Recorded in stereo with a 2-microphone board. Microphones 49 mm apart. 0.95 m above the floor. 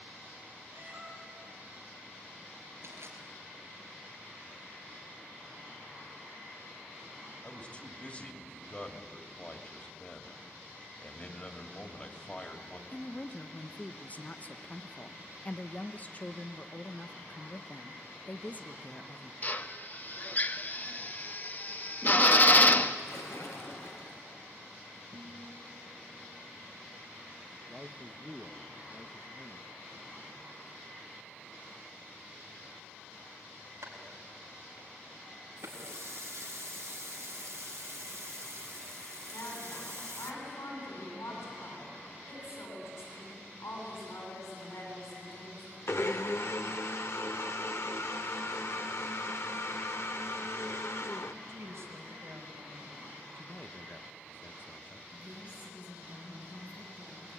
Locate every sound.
0.7 s a cat meowing: 50° right (ahead or behind), 4.5 m
2.8 s crushing: 70° right (ahead or behind), 4 m
7.4 s a man speaking: 30° left (ahead or behind), 2.5 m
12.9 s a woman speaking: 35° left (ahead or behind), 1.0 m
19.4 s a drill: 40° left (ahead or behind), 0.9 m
23.0 s a splash: 80° left, 4 m
25.1 s a guitar: 65° right (ahead or behind), 3.5 m
27.7 s a man speaking: 5° left (ahead or behind), 0.8 m
33.8 s a clap: 80° right, 6 m
35.6 s a running tap: 85° right, 1.5 m
39.3 s a woman speaking: 75° left (ahead or behind), 8.5 m
45.9 s a blender: 65° left (ahead or behind), 1.0 m
51.4 s a woman speaking: 75° right (ahead or behind), 4.5 m
53.4 s a man speaking: 40° left (ahead or behind), 0.9 m
55.1 s a woman speaking: 45° left (ahead or behind), 7 m